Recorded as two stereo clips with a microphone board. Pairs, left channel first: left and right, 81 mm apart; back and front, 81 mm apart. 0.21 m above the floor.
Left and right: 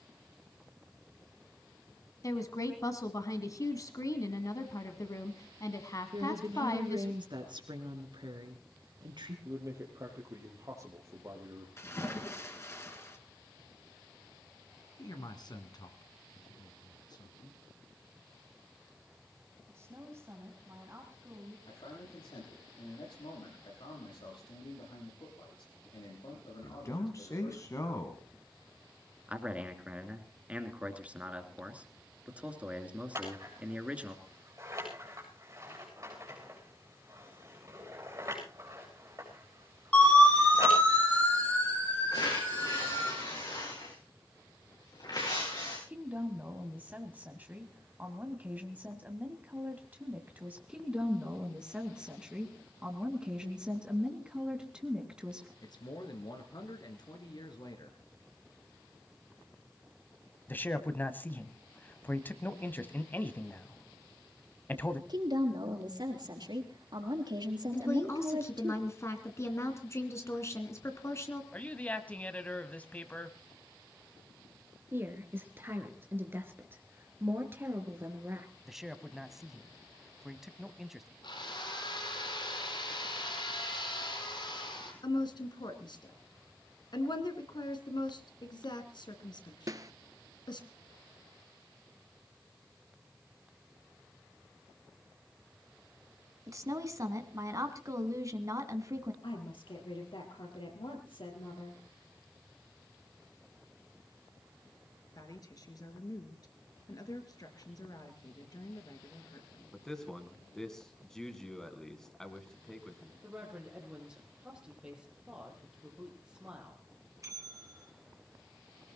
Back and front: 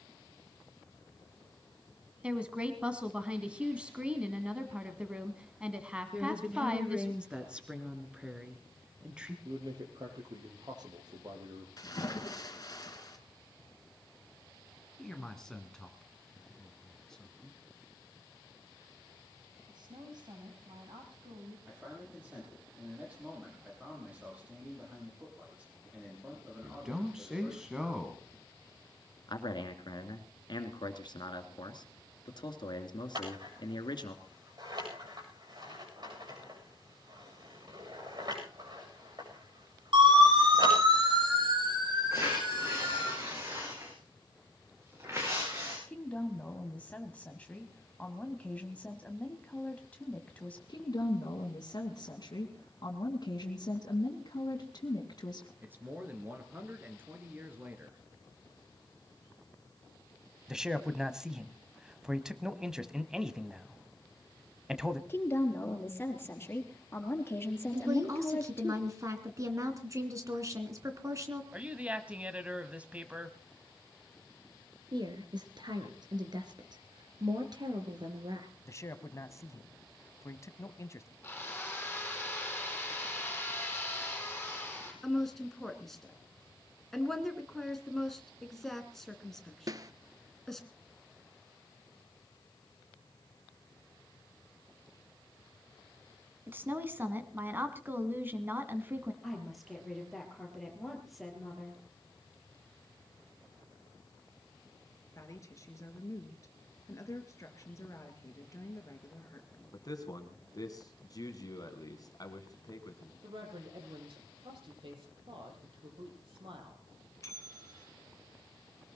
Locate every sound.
2.2 s a woman speaking: 70° left, 1.4 m
6.1 s a woman speaking: 80° right, 3.5 m
9.4 s a man speaking: 35° right, 4.5 m
11.8 s a splash: 145° left, 2.5 m
15.0 s a man speaking: 95° left, 2.5 m
19.7 s a woman speaking: 30° right, 9 m
21.7 s a man speaking: 70° left, 9 m
26.6 s a man speaking: 75° left, 1.9 m
29.3 s a man speaking: 165° right, 2.5 m
33.1 s scissors: 35° right, 8 m
39.9 s a siren: 15° left, 7.5 m; by 43.1 s 25° left, 6.5 m
42.1 s tearing paper: 55° left, 8.5 m
45.9 s a woman speaking: 135° right, 1.3 m
50.7 s a woman speaking: 165° right, 2.5 m
55.6 s a man speaking: 65° left, 3 m
60.5 s a man speaking: 70° left, 1.2 m
65.1 s a woman speaking: 120° right, 4 m
67.7 s a woman speaking: 40° left, 2.5 m
71.5 s a woman speaking: 50° left, 1.3 m
74.9 s a woman speaking: 25° right, 3 m
78.7 s a man speaking: 175° right, 1.1 m
81.2 s a drill: 110° left, 7 m
85.0 s a woman speaking: 95° left, 2.5 m
89.7 s a snare drum: 45° right, 0.7 m
96.5 s a woman speaking: 55° right, 1.9 m
99.2 s a woman speaking: 90° left, 6 m
105.2 s a woman speaking: 130° left, 3 m
109.7 s a man speaking: 170° left, 2.5 m
113.2 s a woman speaking: 10° right, 6.5 m
117.2 s a bell: 135° right, 2.5 m